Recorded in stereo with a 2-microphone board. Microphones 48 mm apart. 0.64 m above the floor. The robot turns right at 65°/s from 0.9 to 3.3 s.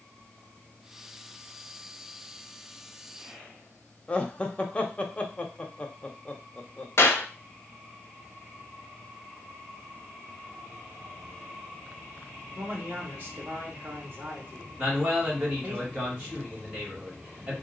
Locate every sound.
4.1 s laughter: 20° left (ahead or behind), 0.6 m
7.0 s a clap: 55° left (ahead or behind), 0.8 m
12.6 s a man speaking: 40° right (ahead or behind), 1.4 m
14.8 s a man speaking: 25° right (ahead or behind), 2.5 m